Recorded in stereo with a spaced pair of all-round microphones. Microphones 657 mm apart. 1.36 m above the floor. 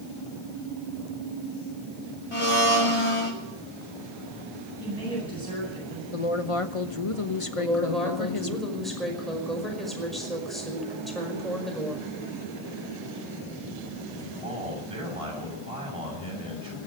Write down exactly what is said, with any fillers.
The Lord of Arkell drew the loose gray cloak over his drew the loose gray cloak over his rich silk suit and turned toward the door.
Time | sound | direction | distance
2.3 | a blender | 50° left (ahead or behind) | 1.9 m
4.8 | a woman speaking | 55° right (ahead or behind) | 9 m
6.1 | a woman speaking | 55° left (ahead or behind) | 1.2 m
7.6 | a woman speaking | centre (ahead or behind) | 5.5 m
14.1 | a man speaking | 55° right (ahead or behind) | 7.5 m